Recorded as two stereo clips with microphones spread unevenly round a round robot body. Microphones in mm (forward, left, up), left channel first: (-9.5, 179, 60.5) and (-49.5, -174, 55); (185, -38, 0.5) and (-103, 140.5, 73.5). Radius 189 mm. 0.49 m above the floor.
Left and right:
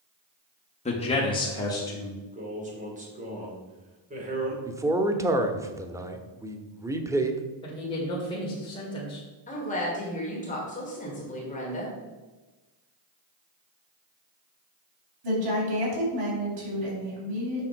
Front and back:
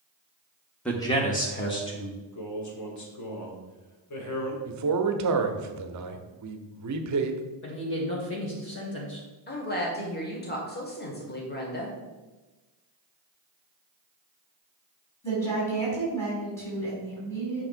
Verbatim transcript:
The genus has two galls once gone. The heron. Before retiring for the night, we repaid. The gigantic magnitude and the immediate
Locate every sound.
0.8 s a man speaking: 30° left, 1.1 m; by 2.1 s straight ahead, 2.0 m
2.2 s a man speaking: 30° right, 2.5 m
4.7 s a man speaking: 175° right, 0.9 m
7.6 s a woman speaking: 10° left, 2 m
9.5 s a woman speaking: 15° left, 2.0 m
15.2 s a woman speaking: 110° right, 3.5 m